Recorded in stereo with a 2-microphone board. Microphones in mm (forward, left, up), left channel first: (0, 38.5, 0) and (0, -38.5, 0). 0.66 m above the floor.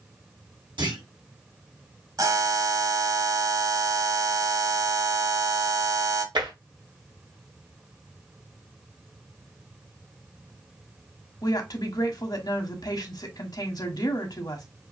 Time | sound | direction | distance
0.8 | a clunk | 70° right (ahead or behind) | 4 m
2.2 | a buzzer | 50° right (ahead or behind) | 1.1 m
6.3 | tapping | 75° right (ahead or behind) | 2.0 m
11.4 | a woman speaking | 55° left (ahead or behind) | 1.4 m